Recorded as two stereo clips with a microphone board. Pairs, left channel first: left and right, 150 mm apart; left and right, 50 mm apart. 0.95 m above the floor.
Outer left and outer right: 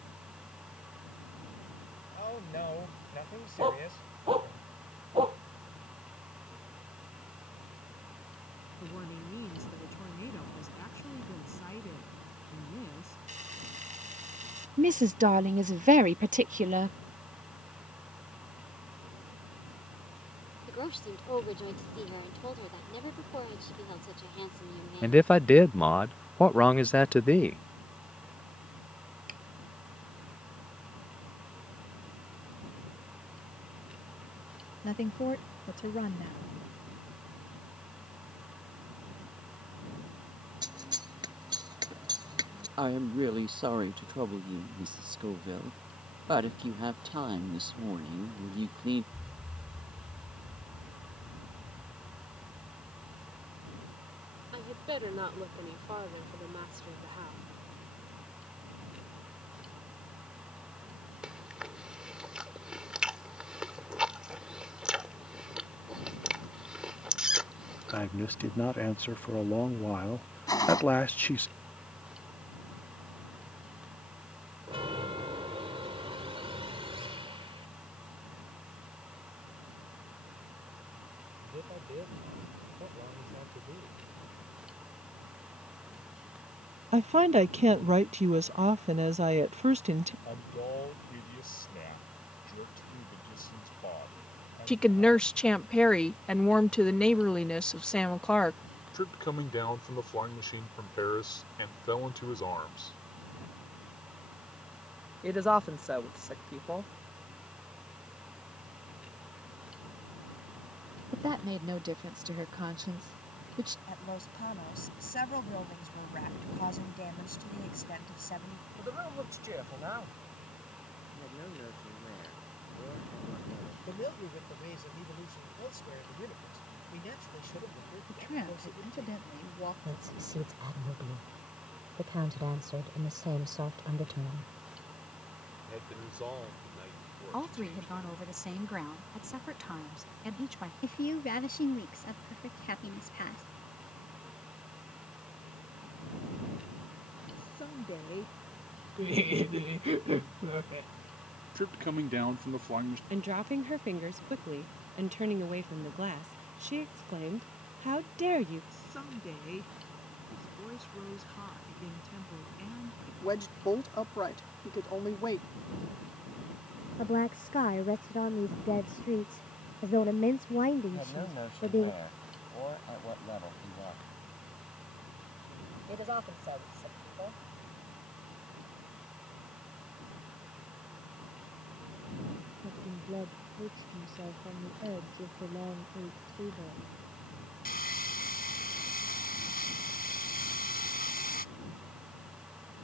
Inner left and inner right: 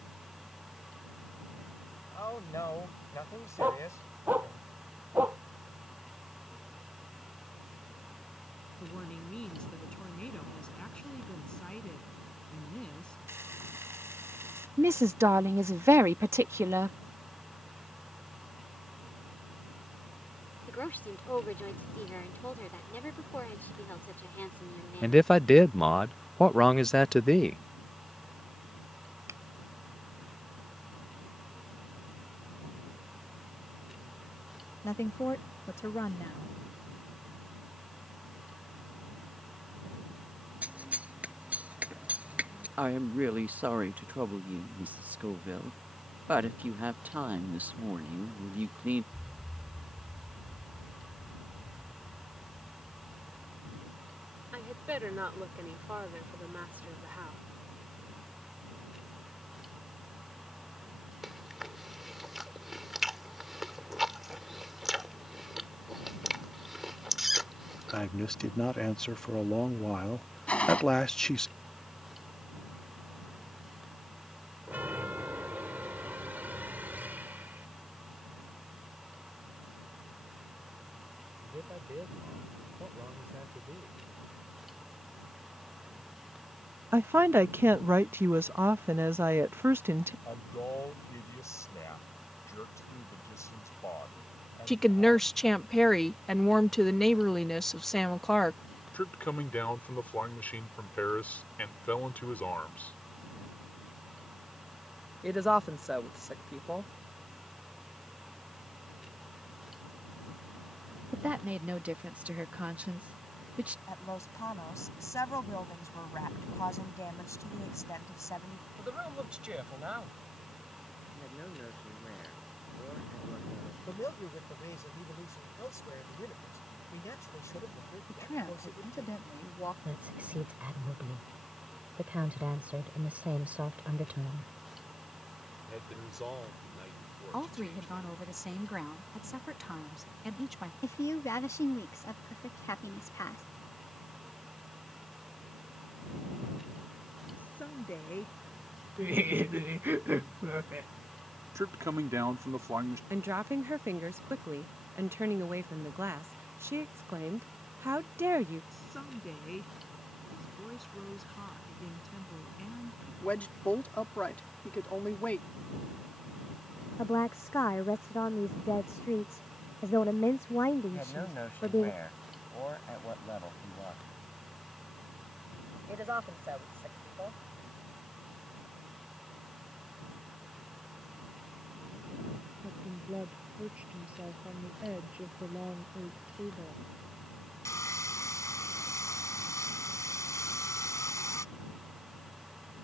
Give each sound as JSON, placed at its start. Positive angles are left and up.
{"t": 2.1, "sound": "a man speaking", "side_deg": 80}
{"t": 3.6, "sound": "a dog barking", "side_deg": -40}
{"t": 8.8, "sound": "a woman speaking", "side_deg": 20}
{"t": 13.3, "sound": "frying", "side_deg": -55}
{"t": 14.8, "sound": "a woman speaking", "side_deg": -60}
{"t": 20.7, "sound": "a woman speaking", "side_deg": 35}
{"t": 25.0, "sound": "a man speaking", "side_deg": 10}
{"t": 29.3, "sound": "a finger snap", "side_deg": -75}
{"t": 34.8, "sound": "a woman speaking", "side_deg": 60}
{"t": 40.6, "sound": "scissors", "side_deg": -30}
{"t": 42.8, "sound": "a woman speaking", "side_deg": -30}
{"t": 49.1, "sound": "an explosion", "side_deg": 10}
{"t": 54.5, "sound": "a woman speaking", "side_deg": -35}
{"t": 61.2, "sound": "chewing", "side_deg": -5}
{"t": 67.9, "sound": "a man speaking", "side_deg": 10}
{"t": 70.5, "sound": "a gunshot", "side_deg": 25}
{"t": 74.7, "sound": "a chime", "side_deg": -40}
{"t": 81.4, "sound": "a man speaking", "side_deg": -55}
{"t": 86.9, "sound": "a woman speaking", "side_deg": -50}
{"t": 90.2, "sound": "a man speaking", "side_deg": 75}
{"t": 94.7, "sound": "a woman speaking", "side_deg": 5}
{"t": 98.9, "sound": "a man speaking", "side_deg": 30}
{"t": 105.2, "sound": "a woman speaking", "side_deg": -5}
{"t": 111.1, "sound": "a woman speaking", "side_deg": -30}
{"t": 113.9, "sound": "a woman speaking", "side_deg": 80}
{"t": 118.8, "sound": "a man speaking", "side_deg": -20}
{"t": 121.1, "sound": "a man speaking", "side_deg": 25}
{"t": 123.9, "sound": "a man speaking", "side_deg": 80}
{"t": 128.1, "sound": "a woman speaking", "side_deg": 70}
{"t": 129.8, "sound": "a woman speaking", "side_deg": -30}
{"t": 135.7, "sound": "a man speaking", "side_deg": -10}
{"t": 137.3, "sound": "a woman speaking", "side_deg": -5}
{"t": 140.8, "sound": "a woman speaking", "side_deg": 75}
{"t": 147.4, "sound": "a woman speaking", "side_deg": 35}
{"t": 149.0, "sound": "laughter", "side_deg": -40}
{"t": 151.6, "sound": "a man speaking", "side_deg": -70}
{"t": 153.1, "sound": "a woman speaking", "side_deg": -55}
{"t": 158.7, "sound": "a woman speaking", "side_deg": 0}
{"t": 163.2, "sound": "a woman speaking", "side_deg": 25}
{"t": 167.0, "sound": "a woman speaking", "side_deg": 60}
{"t": 170.9, "sound": "a man speaking", "side_deg": 40}
{"t": 175.9, "sound": "a woman speaking", "side_deg": -45}
{"t": 182.6, "sound": "a woman speaking", "side_deg": -25}
{"t": 187.7, "sound": "sawing", "side_deg": 80}